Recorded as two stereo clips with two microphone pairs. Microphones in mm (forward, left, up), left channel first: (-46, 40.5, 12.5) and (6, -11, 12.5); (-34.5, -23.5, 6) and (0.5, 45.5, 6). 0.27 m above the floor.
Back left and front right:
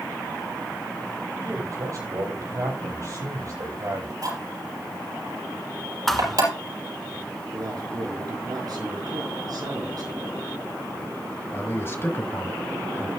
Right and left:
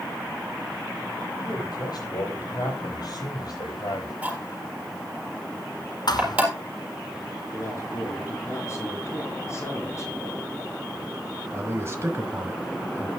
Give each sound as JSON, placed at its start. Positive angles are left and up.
{"t": 1.4, "sound": "a man speaking", "azimuth_deg": -90, "distance_m": 8.0}
{"t": 4.2, "sound": "cutlery clinking", "azimuth_deg": -10, "distance_m": 5.5}
{"t": 6.1, "sound": "a thud", "azimuth_deg": -140, "distance_m": 1.4}
{"t": 7.5, "sound": "a man speaking", "azimuth_deg": -70, "distance_m": 5.0}
{"t": 11.5, "sound": "a man speaking", "azimuth_deg": 100, "distance_m": 1.3}